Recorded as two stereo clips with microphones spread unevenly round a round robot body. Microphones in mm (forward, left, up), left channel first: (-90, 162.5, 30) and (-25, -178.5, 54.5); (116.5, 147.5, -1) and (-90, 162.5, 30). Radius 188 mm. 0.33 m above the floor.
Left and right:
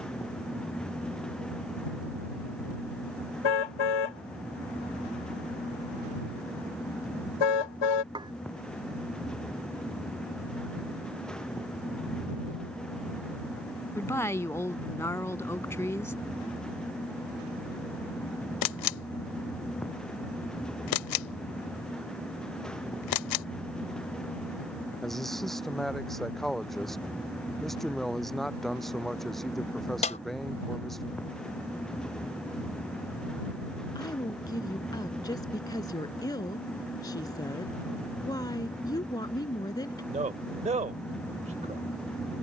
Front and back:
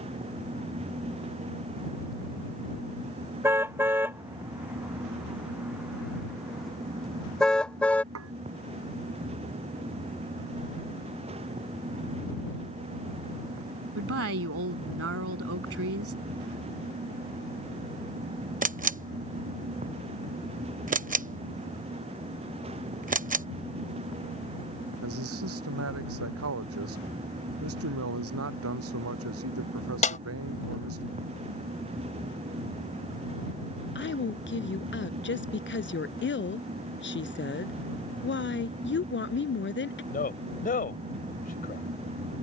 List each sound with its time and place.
3.4 s a car horn: 95° left; by 8.1 s 80° left
8.2 s dishes clattering: 155° right
13.9 s a woman speaking: 175° right
18.6 s a camera shutter: 120° left
25.0 s a man speaking: 170° right
30.0 s a snare drum: 35° left
34.0 s a woman speaking: 20° left
40.1 s a man speaking: 10° right